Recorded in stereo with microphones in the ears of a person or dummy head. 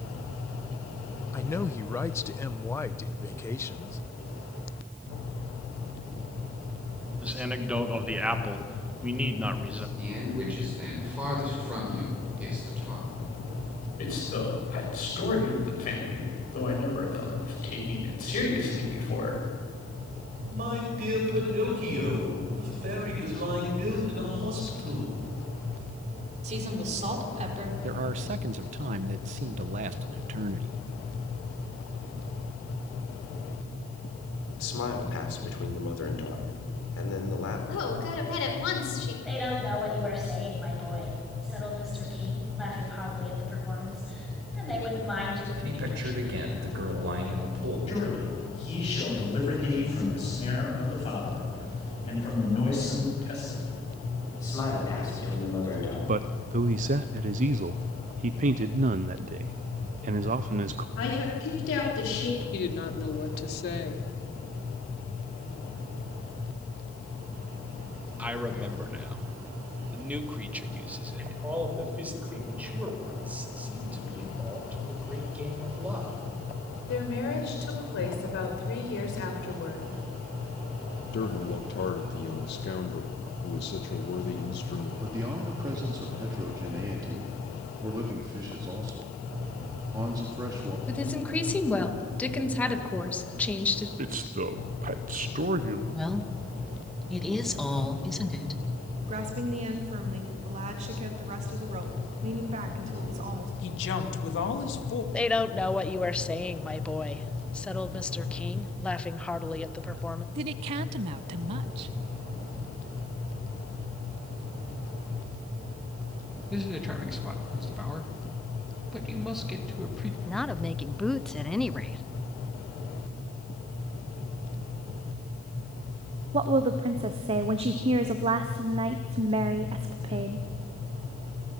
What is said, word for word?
I know he writes to M. White in Vacations. This anecdote of the apple, we need not reason. The end which is then farthest from you is the top. It's the pet story of the family, though I never thought of taking it seriously before. My dear Pinocchio, the fairy is lying ill in a hospital. Season with salt, pepper. There are seconds of time that seem to last an eternity. A smile passed between the mother and daughter, and then the latter. Oh, go to bed at once, she. They don't know what you are saying, my boy, settled Mister King, laughing heartily at the performance. And they wouldn't mind you. He pictured again the girl lying in the pool. Surely he shall deliver thee from the snare of the father, and from the noisome pestilence. A smile passed between the mother and daughter. But though he sat at his easel, he painted none that day, and as often as I have picked out the shape. He did not know what to say. I remember now. The new creature uses it. All of the physically mature ones seem to be involved in the great game of love. Their marriage took place about three years afterward. Durden looked hard at the young scoundrel, who was such a worthy instrument. But the omnipresence of heterogeneity were living fishes also. Ponds of fresh water. With his increasing wealth, Dickens had, of course, changed it. It's the pet story. Well, it is all, isn't it? Grasping the end firmly, the lad shook out the rest of the rope, leaning back until it was almost. He jumped with all his full. They don't know what you are saying, my boy, settled Mister King, laughing heartily at the performance. Then it can't amount to much. This is a charming spot, Mister Bauer. But you must get to a pre- Not of making boots, at any rate. What will the princess say when she hears of last night's merry escapade?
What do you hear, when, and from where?
1.3 s a man speaking: 10° left (ahead or behind), 0.7 m
7.2 s a man speaking: 10° right (ahead or behind), 1.7 m
10.0 s a man speaking: 10° right (ahead or behind), 5 m
14.0 s a man speaking: 40° left (ahead or behind), 7 m
20.5 s a man speaking: 55° right (ahead or behind), 8 m
26.4 s a woman speaking: 45° right (ahead or behind), 4 m
27.8 s a man speaking: 45° right (ahead or behind), 0.9 m
34.6 s a man speaking: 85° left, 4.5 m
37.7 s a woman speaking: 80° left, 4.5 m
39.2 s a woman speaking: 5° right (ahead or behind), 10 m
45.5 s a man speaking: 65° right (ahead or behind), 5 m
47.9 s a man speaking: 30° left (ahead or behind), 9.5 m
54.4 s a man speaking: 15° left (ahead or behind), 9.5 m
56.1 s a man speaking: 50° right (ahead or behind), 0.6 m
61.0 s a woman speaking: 80° left, 4 m
62.5 s a woman speaking: 55° left (ahead or behind), 3 m
68.2 s a man speaking: 10° right (ahead or behind), 1.9 m
71.2 s a man speaking: 15° right (ahead or behind), 5 m
76.9 s a woman speaking: 55° left (ahead or behind), 5 m
81.1 s a man speaking: 60° left (ahead or behind), 1.6 m
85.0 s a man speaking: 25° right (ahead or behind), 2.5 m
90.9 s a woman speaking: 5° left (ahead or behind), 2.5 m
94.0 s a man speaking: 45° right (ahead or behind), 1.2 m
95.9 s a woman speaking: centre (ahead or behind), 2 m
99.1 s a woman speaking: 45° right (ahead or behind), 2.5 m
103.6 s a woman speaking: 70° left (ahead or behind), 2.5 m
105.1 s a woman speaking: 5° left (ahead or behind), 1.1 m
110.3 s a woman speaking: 35° right (ahead or behind), 0.5 m
116.5 s a man speaking: 5° right (ahead or behind), 2.0 m
120.2 s a woman speaking: centre (ahead or behind), 0.5 m
126.3 s a woman speaking: 35° right (ahead or behind), 0.8 m